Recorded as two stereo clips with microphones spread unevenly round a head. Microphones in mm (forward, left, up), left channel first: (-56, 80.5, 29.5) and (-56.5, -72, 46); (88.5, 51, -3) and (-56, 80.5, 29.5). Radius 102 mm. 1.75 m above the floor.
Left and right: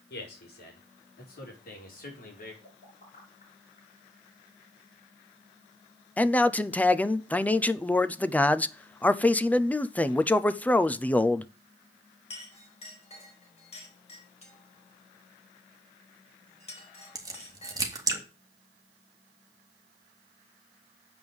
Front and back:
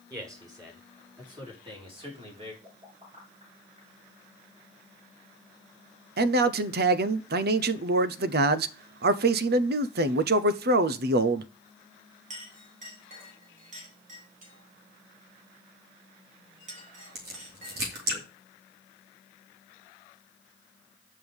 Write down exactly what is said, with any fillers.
Yes, he said. That sort of thing is certainly very... And now, Tintaggon, thine ancient lords the gods are facing a new thing which overthrows the old.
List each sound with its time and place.
0.1 s a man speaking: 105° left, 5.5 m; by 2.5 s 125° left, 4.5 m
2.6 s a pop: 130° left, 6.5 m
6.2 s a man speaking: 170° left, 0.7 m
12.3 s a clink: 140° left, 5 m
17.1 s a crack: 155° right, 2.5 m